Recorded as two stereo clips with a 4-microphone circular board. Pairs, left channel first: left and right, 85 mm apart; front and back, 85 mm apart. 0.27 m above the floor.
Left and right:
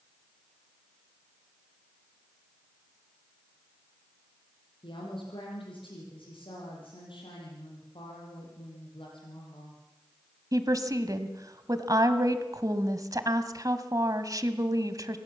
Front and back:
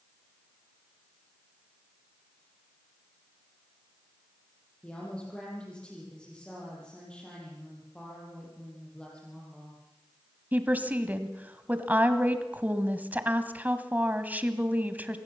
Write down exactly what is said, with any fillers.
He almost ground his teeth as he saw the sun shining on the far white wing of Luxmorval. He proceeded with irate coolness to ask how far she believed her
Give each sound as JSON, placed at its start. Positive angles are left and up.
{"t": 4.8, "sound": "a woman speaking", "azimuth_deg": 80, "distance_m": 7.5}
{"t": 10.5, "sound": "a woman speaking", "azimuth_deg": -115, "distance_m": 1.7}